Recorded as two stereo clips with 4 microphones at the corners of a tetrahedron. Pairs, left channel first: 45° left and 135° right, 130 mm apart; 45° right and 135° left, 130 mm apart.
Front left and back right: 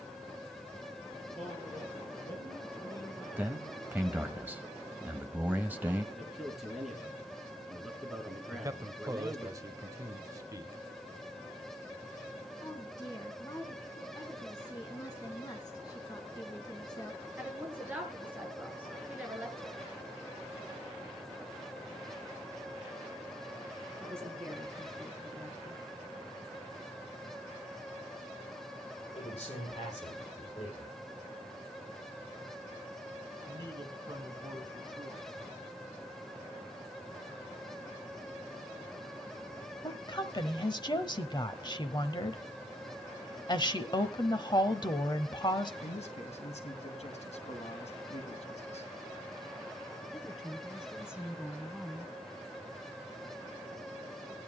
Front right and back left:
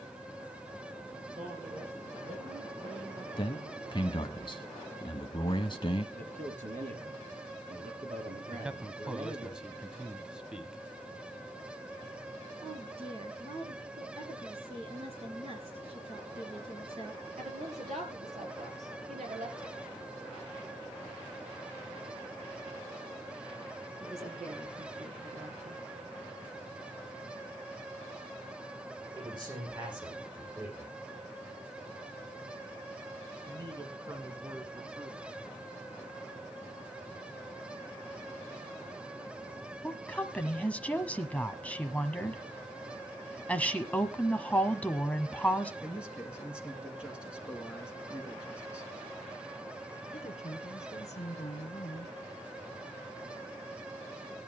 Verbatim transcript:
Then came darkness, and the glorious day appealed to many of them. They looked about on the ground. Captain paused as he continued to speak. Oh dear, why would people ever go to sea unless they must, she thought feebly to herself. Having once adopted the Cyclops, he never left it. It was a very complete adoption. It would soon pass him completely. Neither Colonel words were true. What company has Josie got, she wondered, as she opened the hall door and paused. In this case, instinct of justice belies legal justice. Hitherto these days seemed going alone.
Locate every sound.
1.3 s a man speaking: 130° left, 5.5 m; by 3.3 s 105° left, 6.5 m
3.4 s a man speaking: 65° right, 1.3 m
6.2 s a man speaking: 140° left, 4.5 m
8.5 s a man speaking: 150° right, 1.0 m
12.6 s a woman speaking: 100° left, 3.5 m
17.4 s a woman speaking: 150° left, 5 m
24.0 s a woman speaking: 155° left, 5.5 m
29.1 s a man speaking: 80° left, 9.5 m
33.5 s a man speaking: straight behind, 2.5 m
39.8 s a woman speaking: 25° left, 1.2 m
45.8 s a man speaking: 55° left, 3 m
50.1 s a woman speaking: 50° right, 1.9 m